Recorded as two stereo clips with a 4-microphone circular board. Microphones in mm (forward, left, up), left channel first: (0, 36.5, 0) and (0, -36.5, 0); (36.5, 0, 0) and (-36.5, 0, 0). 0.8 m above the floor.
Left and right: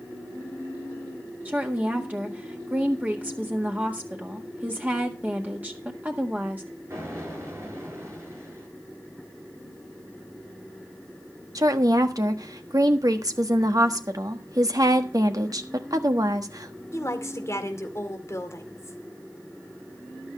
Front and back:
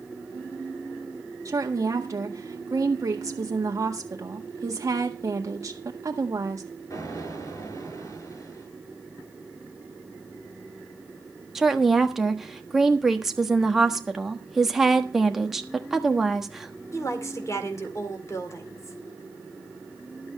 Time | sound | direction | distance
1.4 | a woman speaking | 150° right | 1.6 m
6.9 | an explosion | 35° right | 6 m
11.6 | a woman speaking | 95° right | 1.3 m
16.9 | a woman speaking | 45° left | 2 m